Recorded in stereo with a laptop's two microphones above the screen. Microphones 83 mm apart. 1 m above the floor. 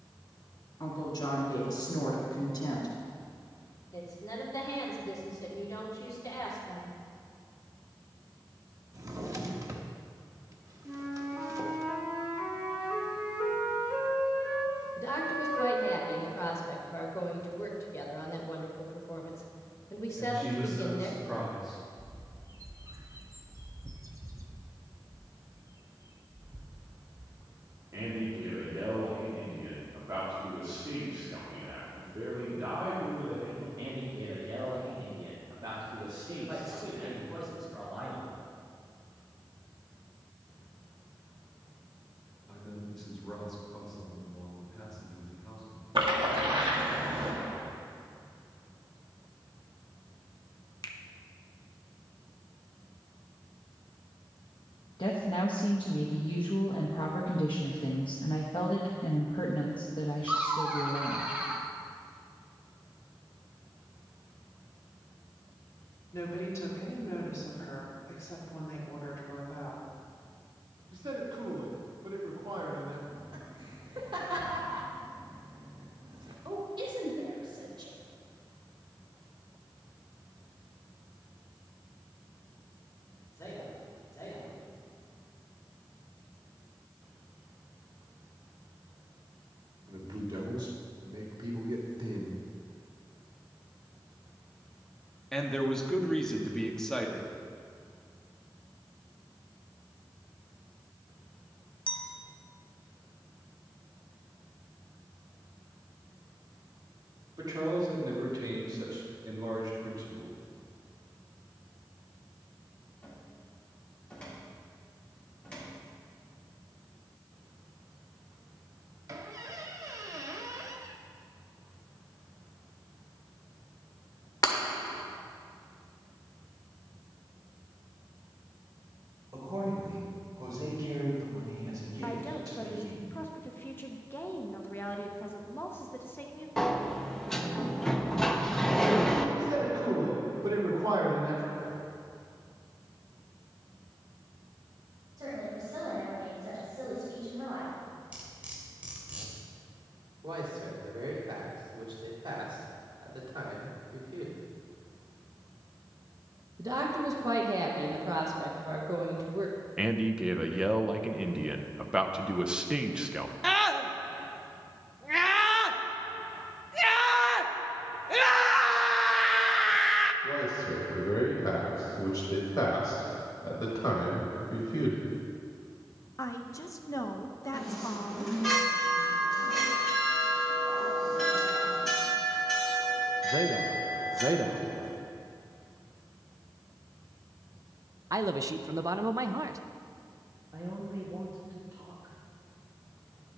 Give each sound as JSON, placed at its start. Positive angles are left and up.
{"t": 0.8, "sound": "a woman speaking", "side_deg": 55, "distance_m": 2.0}
{"t": 3.9, "sound": "a woman speaking", "side_deg": 45, "distance_m": 2.5}
{"t": 8.9, "sound": "a drawer", "side_deg": -45, "distance_m": 0.7}
{"t": 10.8, "sound": "a flute", "side_deg": -10, "distance_m": 1.8}
{"t": 15.0, "sound": "a woman speaking", "side_deg": 35, "distance_m": 1.2}
{"t": 20.2, "sound": "a man speaking", "side_deg": -5, "distance_m": 2.0}
{"t": 22.0, "sound": "a bird", "side_deg": -40, "distance_m": 1.0}
{"t": 27.9, "sound": "a man speaking", "side_deg": -40, "distance_m": 2.5}
{"t": 33.8, "sound": "a man speaking", "side_deg": -60, "distance_m": 1.7}
{"t": 36.4, "sound": "a man speaking", "side_deg": 0, "distance_m": 3.5}
{"t": 42.5, "sound": "a man speaking", "side_deg": 5, "distance_m": 4.0}
{"t": 46.0, "sound": "a splash", "side_deg": -80, "distance_m": 1.6}
{"t": 50.8, "sound": "a finger snap", "side_deg": 55, "distance_m": 0.9}
{"t": 55.0, "sound": "a woman speaking", "side_deg": 70, "distance_m": 0.8}
{"t": 60.3, "sound": "laughter", "side_deg": -15, "distance_m": 2.0}
{"t": 66.1, "sound": "a woman speaking", "side_deg": 35, "distance_m": 3.0}
{"t": 70.9, "sound": "a man speaking", "side_deg": -70, "distance_m": 1.9}
{"t": 73.1, "sound": "laughter", "side_deg": -85, "distance_m": 2.0}
{"t": 76.5, "sound": "a woman speaking", "side_deg": -85, "distance_m": 3.0}
{"t": 83.3, "sound": "a man speaking", "side_deg": 40, "distance_m": 3.5}
{"t": 89.9, "sound": "a man speaking", "side_deg": -80, "distance_m": 2.5}
{"t": 95.3, "sound": "a man speaking", "side_deg": 10, "distance_m": 1.4}
{"t": 101.9, "sound": "a clink", "side_deg": 70, "distance_m": 0.7}
{"t": 107.4, "sound": "a man speaking", "side_deg": -55, "distance_m": 2.5}
{"t": 113.0, "sound": "a cupboard door", "side_deg": 15, "distance_m": 3.0}
{"t": 119.1, "sound": "a squeak", "side_deg": -40, "distance_m": 0.6}
{"t": 124.4, "sound": "breaking glass", "side_deg": 50, "distance_m": 1.5}
{"t": 129.3, "sound": "a man speaking", "side_deg": -50, "distance_m": 4.0}
{"t": 132.0, "sound": "a woman speaking", "side_deg": 25, "distance_m": 0.8}
{"t": 136.6, "sound": "a sliding door", "side_deg": 5, "distance_m": 0.6}
{"t": 139.4, "sound": "a man speaking", "side_deg": -50, "distance_m": 2.5}
{"t": 145.2, "sound": "a woman speaking", "side_deg": -50, "distance_m": 4.0}
{"t": 148.1, "sound": "cutlery clinking", "side_deg": -15, "distance_m": 2.0}
{"t": 150.2, "sound": "a man speaking", "side_deg": -80, "distance_m": 2.5}
{"t": 156.6, "sound": "a woman speaking", "side_deg": -45, "distance_m": 1.0}
{"t": 159.8, "sound": "a man speaking", "side_deg": -10, "distance_m": 0.6}
{"t": 163.4, "sound": "a scream", "side_deg": 0, "distance_m": 0.6}
{"t": 170.2, "sound": "a man speaking", "side_deg": 45, "distance_m": 1.4}
{"t": 176.2, "sound": "a woman speaking", "side_deg": 40, "distance_m": 0.6}
{"t": 177.5, "sound": "a chime", "side_deg": 5, "distance_m": 3.5}
{"t": 183.2, "sound": "a man speaking", "side_deg": -45, "distance_m": 0.7}
{"t": 188.1, "sound": "a man speaking", "side_deg": -45, "distance_m": 0.5}
{"t": 190.5, "sound": "a man speaking", "side_deg": -40, "distance_m": 1.5}